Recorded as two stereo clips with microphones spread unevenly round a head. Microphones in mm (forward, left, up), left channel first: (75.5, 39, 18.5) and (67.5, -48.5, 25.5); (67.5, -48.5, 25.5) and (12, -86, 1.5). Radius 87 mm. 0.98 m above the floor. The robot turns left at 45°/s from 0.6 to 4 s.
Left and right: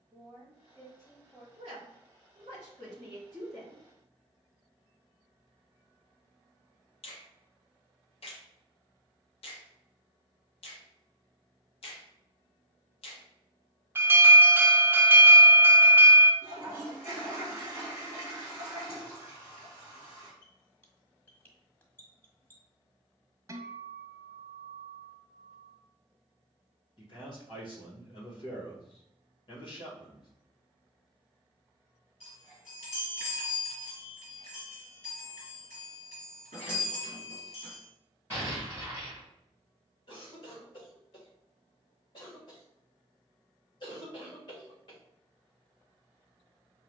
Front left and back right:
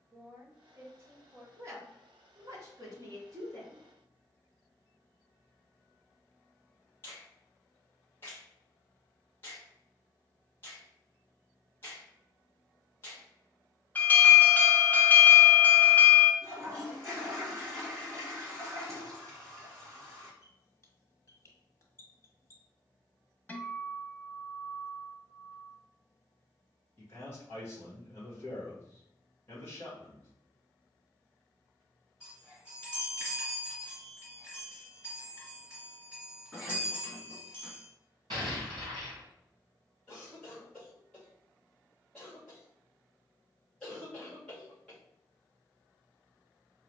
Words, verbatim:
Four, fifteen, four. Well, much good may it do then. He passed Iceland and the Faroes and the Shetlands.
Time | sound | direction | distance
0.1 | a woman speaking | 140° right | 1.0 m
1.6 | a woman speaking | 105° right | 1.6 m
7.0 | a finger snap | 110° left | 0.8 m
13.9 | an alarm | 50° right | 0.9 m
16.4 | a toilet flushing | 175° right | 1.4 m
20.4 | a squeak | 20° left | 1.2 m
23.5 | a guitar | 40° right | 0.8 m
27.0 | a man speaking | 115° left | 1.4 m
32.2 | a chime | 115° left | 2 m
38.3 | an explosion | 165° left | 2 m
40.1 | a cough | 125° left | 1.7 m